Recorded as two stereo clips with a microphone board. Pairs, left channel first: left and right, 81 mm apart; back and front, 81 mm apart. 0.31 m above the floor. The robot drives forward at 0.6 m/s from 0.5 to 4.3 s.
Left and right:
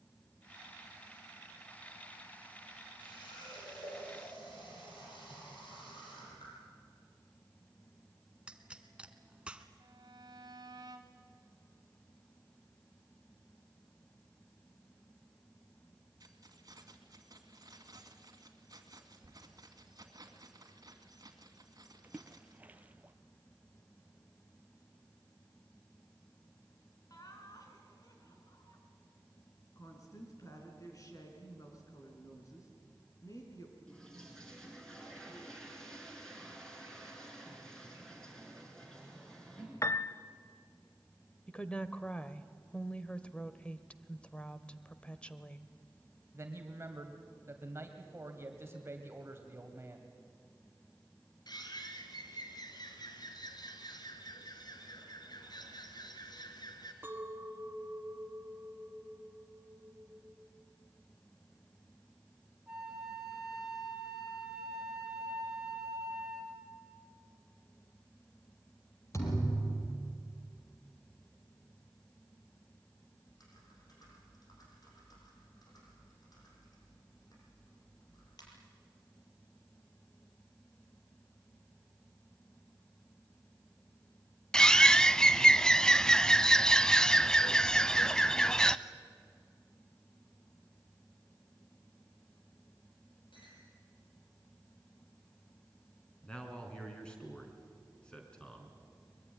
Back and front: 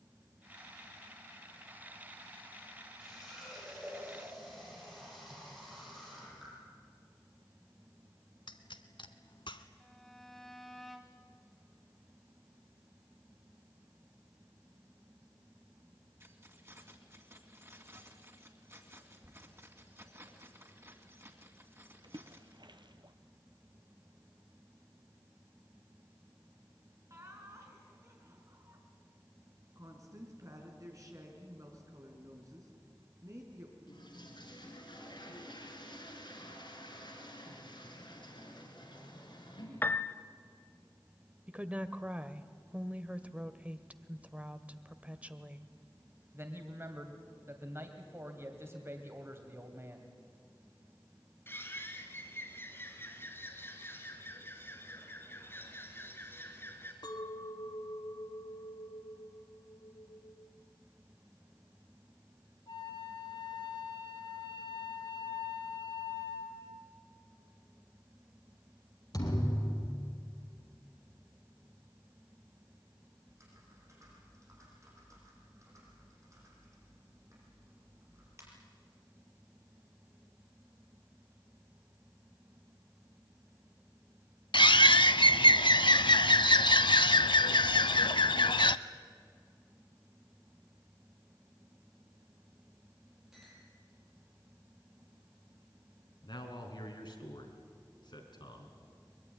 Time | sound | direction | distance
3.0 | a running tap | 80° left | 8 m
8.5 | a pop | 165° right | 1.1 m
9.8 | a violin | 90° right | 1.9 m
16.2 | keys jangling | 55° right | 2.5 m
22.0 | a splash | 20° right | 1.2 m
27.1 | laughter | 50° left | 4.5 m
29.8 | a woman speaking | 45° left | 4.5 m
33.9 | a toilet flushing | 170° left | 5 m
39.8 | a piano | 120° left | 0.6 m
41.5 | a woman speaking | 40° left | 0.9 m
46.3 | a man speaking | 45° right | 2.0 m
51.5 | a bird | 120° left | 2.5 m
57.0 | a clink | 155° right | 1.8 m
62.7 | a flute | 175° right | 4 m
69.1 | a thud | 140° left | 3.5 m
73.3 | typing on a keyboard | 50° left | 7 m
78.4 | a ringtone | 55° left | 5.5 m
84.5 | a bird | 170° left | 0.5 m
93.3 | a clink | 85° left | 7.5 m
96.2 | a man speaking | 165° left | 3.5 m